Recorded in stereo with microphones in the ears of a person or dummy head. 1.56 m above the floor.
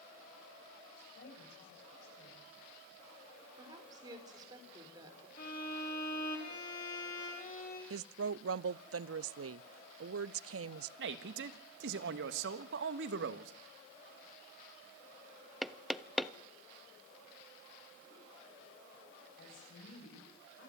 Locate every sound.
1.0 s a woman speaking: 80° left, 9 m
3.6 s a woman speaking: 25° right (ahead or behind), 4.5 m
5.4 s a violin: 50° left (ahead or behind), 4.5 m
7.9 s a woman speaking: 75° right (ahead or behind), 0.6 m
11.0 s a man speaking: 70° right (ahead or behind), 1.6 m
15.6 s knocking: centre (ahead or behind), 0.7 m
19.4 s a woman speaking: 70° left (ahead or behind), 7.5 m